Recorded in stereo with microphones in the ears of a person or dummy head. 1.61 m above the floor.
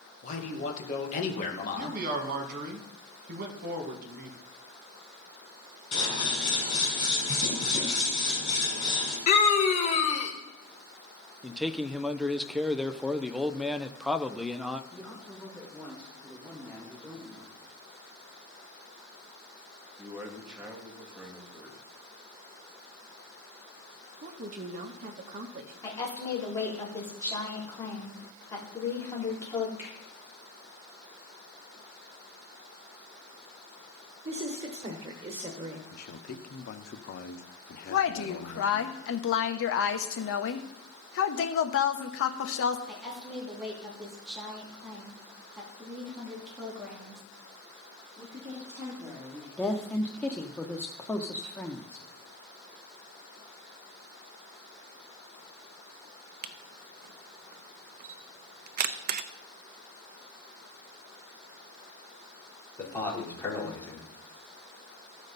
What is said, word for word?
Why do you want to go anywhere, Mama? Here we are, Marjorie. He went forward to meet her. In taking him under his care, therefore, the old man had probably an aunt. He ought to look at once to the one man who owns him. You are the child of the firmament. What would you not have accomplished? I estimate the weight of this giant claim at three hundred kilograms. Missus Fitzpatrick is separated. I shall take him by surprise. Why do you cry and blind your eyes to knowing? How dingle bells and cockle shells? I estimate the weight of this giant claim at three hundred kilograms. Would you get temporary death and pity for his closest friends? The thought is paralyzing.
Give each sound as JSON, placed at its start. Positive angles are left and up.
{"t": 0.2, "sound": "a man speaking", "side_deg": 40, "distance_m": 1.9}
{"t": 1.8, "sound": "a man speaking", "side_deg": -55, "distance_m": 1.9}
{"t": 5.9, "sound": "scissors", "side_deg": 25, "distance_m": 5.0}
{"t": 9.3, "sound": "a scream", "side_deg": 35, "distance_m": 1.8}
{"t": 11.4, "sound": "a man speaking", "side_deg": -5, "distance_m": 0.6}
{"t": 14.9, "sound": "a man speaking", "side_deg": 5, "distance_m": 6.0}
{"t": 20.0, "sound": "a man speaking", "side_deg": -10, "distance_m": 2.5}
{"t": 24.2, "sound": "a woman speaking", "side_deg": -45, "distance_m": 1.2}
{"t": 25.8, "sound": "a woman speaking", "side_deg": 15, "distance_m": 3.0}
{"t": 29.8, "sound": "a finger snap", "side_deg": -20, "distance_m": 6.0}
{"t": 34.2, "sound": "a woman speaking", "side_deg": -25, "distance_m": 1.2}
{"t": 35.9, "sound": "a man speaking", "side_deg": 60, "distance_m": 0.9}
{"t": 37.9, "sound": "a woman speaking", "side_deg": 70, "distance_m": 1.0}
{"t": 42.9, "sound": "a woman speaking", "side_deg": -5, "distance_m": 2.5}
{"t": 48.2, "sound": "a woman speaking", "side_deg": -20, "distance_m": 3.0}
{"t": 49.6, "sound": "a woman speaking", "side_deg": 10, "distance_m": 0.7}
{"t": 56.4, "sound": "a camera shutter", "side_deg": -45, "distance_m": 0.5}
{"t": 62.8, "sound": "a man speaking", "side_deg": 10, "distance_m": 3.5}